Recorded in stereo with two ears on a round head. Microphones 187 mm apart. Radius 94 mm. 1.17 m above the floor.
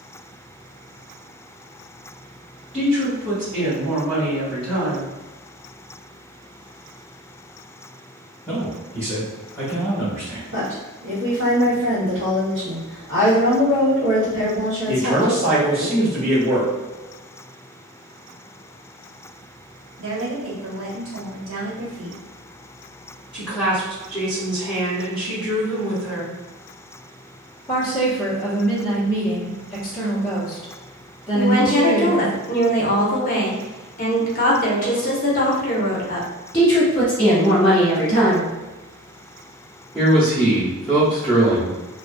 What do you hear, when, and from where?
2.7 s a woman speaking: 5° right (ahead or behind), 1.5 m
8.5 s a man speaking: 10° left (ahead or behind), 0.8 m
10.5 s a woman speaking: 70° right (ahead or behind), 0.9 m
14.9 s a man speaking: 10° right (ahead or behind), 1.3 m
20.0 s a woman speaking: 70° right (ahead or behind), 1.3 m
23.3 s a woman speaking: 5° right (ahead or behind), 1.6 m
27.7 s a woman speaking: 10° left (ahead or behind), 0.9 m
31.3 s a woman speaking: 40° left (ahead or behind), 0.7 m
36.5 s a woman speaking: 5° left (ahead or behind), 0.9 m
40.0 s a man speaking: centre (ahead or behind), 0.7 m